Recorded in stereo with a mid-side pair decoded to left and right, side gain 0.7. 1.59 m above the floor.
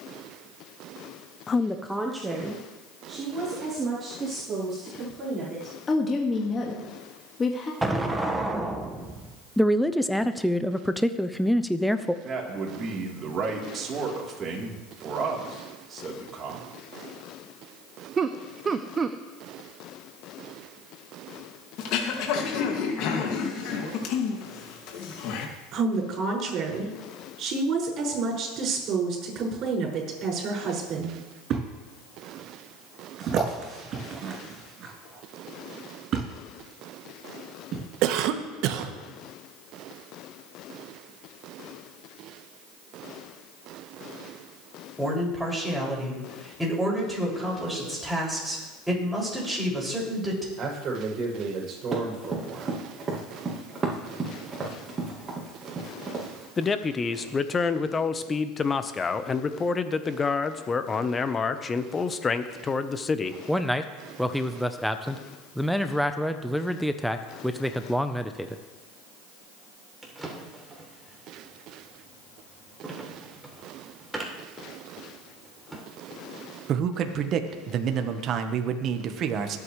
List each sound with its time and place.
1.5 s a woman speaking: 35° left, 0.6 m; by 5.8 s 30° right, 6 m
5.9 s a woman speaking: 25° left, 1.9 m
7.8 s an explosion: 5° right, 1.5 m
9.6 s a woman speaking: straight ahead, 0.6 m
12.2 s a man speaking: 35° right, 3.5 m
18.2 s laughter: 25° right, 0.7 m
21.8 s throat clearing: 60° left, 2.5 m
25.7 s a woman speaking: 50° right, 6 m
31.5 s a thud: 45° right, 7 m
38.0 s a cough: 65° right, 1.3 m
45.0 s a man speaking: 5° right, 6.5 m
50.6 s a man speaking: 40° right, 7 m
51.9 s running footsteps: 25° right, 5.5 m
56.6 s a man speaking: 25° left, 1.1 m
63.5 s a man speaking: straight ahead, 0.8 m
70.0 s a drawer: 10° right, 3 m
76.7 s a man speaking: 45° right, 1.3 m